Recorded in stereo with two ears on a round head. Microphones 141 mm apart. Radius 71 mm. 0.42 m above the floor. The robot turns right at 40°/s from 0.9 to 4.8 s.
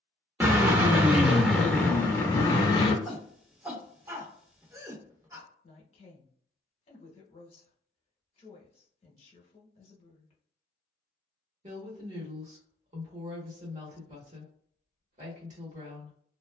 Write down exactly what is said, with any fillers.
Night came, and with it Rosa, joyous and cheerful as a bird. Fill with the noodles and pour over some melted butter. Bake until brown.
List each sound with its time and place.
0.4 s a drill: 20° right, 0.6 m; by 3.0 s 65° left, 0.6 m
3.0 s a shout: centre (ahead or behind), 0.9 m; by 5.5 s 20° right (ahead or behind), 0.9 m
5.6 s a woman speaking: 40° left (ahead or behind), 0.9 m
11.6 s a woman speaking: 45° right (ahead or behind), 1.0 m